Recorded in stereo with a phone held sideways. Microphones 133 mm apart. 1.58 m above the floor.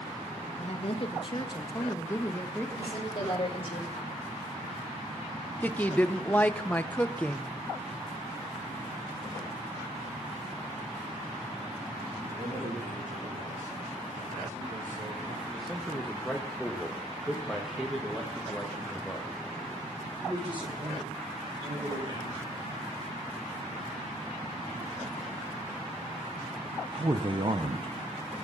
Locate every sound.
0.6 s a woman speaking: 50° left (ahead or behind), 1.6 m; by 2.7 s 10° left (ahead or behind), 1.7 m
2.8 s a woman speaking: 40° left (ahead or behind), 5 m
5.6 s a woman speaking: 10° left (ahead or behind), 0.8 m
12.3 s a man speaking: 85° right, 5 m
15.5 s a man speaking: centre (ahead or behind), 1.6 m
20.2 s a man speaking: 35° right (ahead or behind), 5.5 m
26.9 s a man speaking: 40° right (ahead or behind), 0.7 m